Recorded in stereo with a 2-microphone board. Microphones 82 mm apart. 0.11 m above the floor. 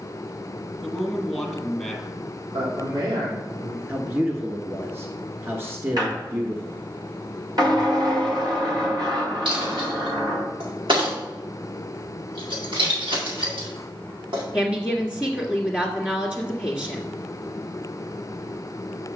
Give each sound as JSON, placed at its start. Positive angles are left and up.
{"t": 0.8, "sound": "a man speaking", "side_deg": -5, "distance_m": 2.5}
{"t": 2.5, "sound": "a man speaking", "side_deg": -65, "distance_m": 4.0}
{"t": 3.9, "sound": "a man speaking", "side_deg": -25, "distance_m": 1.3}
{"t": 6.0, "sound": "a squeak", "side_deg": -55, "distance_m": 5.0}
{"t": 9.4, "sound": "a dropped coin", "side_deg": -80, "distance_m": 5.0}
{"t": 14.5, "sound": "a woman speaking", "side_deg": -10, "distance_m": 1.7}